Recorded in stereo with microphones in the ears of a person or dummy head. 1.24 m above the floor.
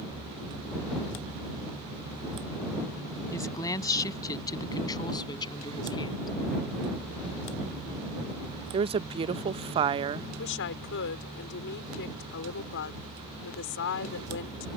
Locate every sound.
3.3 s a woman speaking: 15° left (ahead or behind); by 6.4 s 20° left (ahead or behind)
8.7 s a woman speaking: 30° right (ahead or behind)
10.4 s a woman speaking: 65° left (ahead or behind)